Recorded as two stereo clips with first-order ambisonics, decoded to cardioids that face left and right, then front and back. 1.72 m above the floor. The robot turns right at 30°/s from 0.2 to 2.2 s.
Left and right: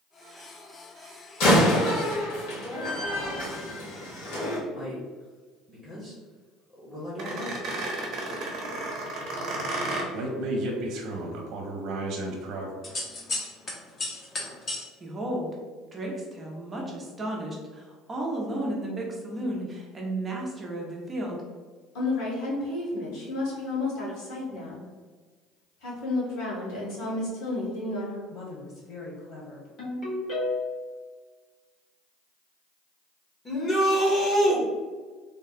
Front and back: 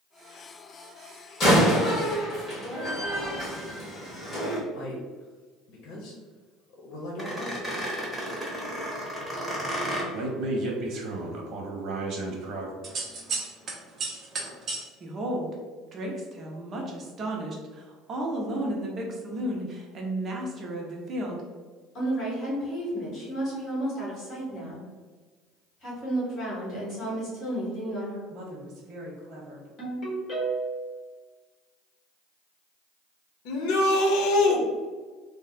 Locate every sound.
1.4 s a door slam: 55° left, 1.7 m; by 4.6 s 80° left, 1.7 m
4.7 s a man speaking: 10° left, 0.9 m
7.2 s a squeak: 95° right, 0.9 m
10.1 s a man speaking: 135° right, 0.7 m
12.8 s scissors: 135° left, 0.7 m
15.0 s a woman speaking: 145° right, 0.6 m
21.9 s a woman speaking: 60° left, 1.8 m
28.3 s a woman speaking: 130° left, 0.9 m
29.8 s a ringtone: 45° left, 1.5 m
33.5 s a shout: 15° left, 0.8 m